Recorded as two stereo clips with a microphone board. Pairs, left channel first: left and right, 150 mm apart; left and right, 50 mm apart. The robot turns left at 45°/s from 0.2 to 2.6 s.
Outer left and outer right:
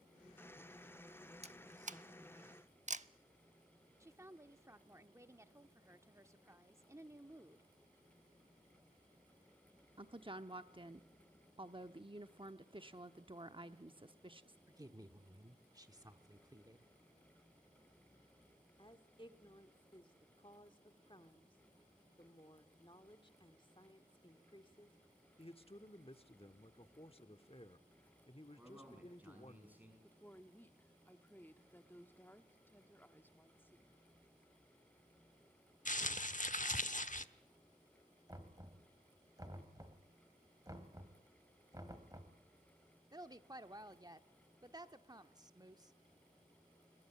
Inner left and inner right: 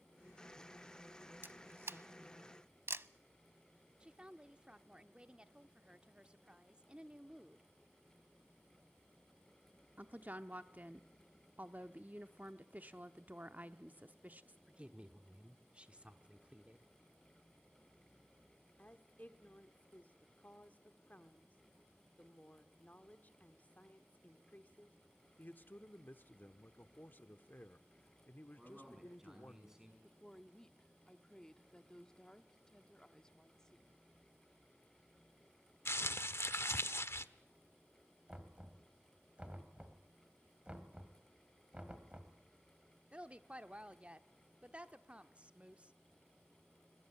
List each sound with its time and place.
1.4 s a camera shutter: 45° right (ahead or behind), 0.5 m; by 3.1 s 55° right (ahead or behind), 0.5 m
4.0 s a woman speaking: 20° right (ahead or behind), 0.9 m
10.0 s a woman speaking: 35° right (ahead or behind), 0.8 m
14.7 s a woman speaking: 25° right (ahead or behind), 1.3 m
18.8 s a woman speaking: 35° left (ahead or behind), 1.3 m
25.4 s a man speaking: 40° left (ahead or behind), 1.0 m
28.6 s a man speaking: 10° right (ahead or behind), 5 m
30.0 s a woman speaking: 15° left (ahead or behind), 1.2 m
35.9 s crumpling: 60° left (ahead or behind), 0.8 m
38.3 s knocking: 25° right (ahead or behind), 2.5 m
43.1 s a woman speaking: 25° right (ahead or behind), 1.0 m